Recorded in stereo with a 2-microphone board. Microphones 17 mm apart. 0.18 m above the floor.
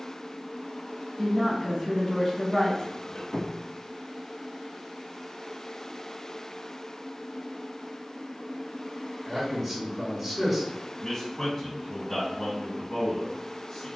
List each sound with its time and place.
1.2 s a woman speaking: 10° left (ahead or behind), 1.3 m
3.1 s a squeak: 35° left (ahead or behind), 0.9 m
9.2 s a man speaking: 10° right (ahead or behind), 1.7 m
11.0 s a man speaking: 25° left (ahead or behind), 1.7 m